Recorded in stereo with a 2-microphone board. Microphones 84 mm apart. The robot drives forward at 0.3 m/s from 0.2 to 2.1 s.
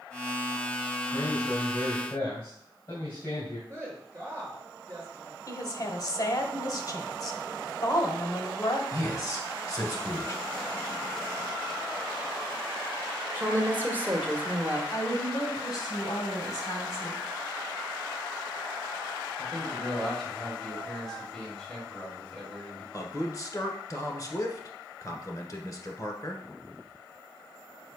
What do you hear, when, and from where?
1.1 s a man speaking: 40° left (ahead or behind), 2 m; by 3.6 s 35° left (ahead or behind), 2 m
3.7 s a woman speaking: 30° right (ahead or behind), 3.5 m
5.5 s a woman speaking: 40° left (ahead or behind), 1.1 m
8.9 s a man speaking: 30° left (ahead or behind), 1.5 m
13.3 s a woman speaking: 20° right (ahead or behind), 1.2 m
14.9 s a woman speaking: 40° left (ahead or behind), 2.5 m
19.4 s a man speaking: 5° left (ahead or behind), 1.5 m
22.9 s a man speaking: 40° left (ahead or behind), 1.1 m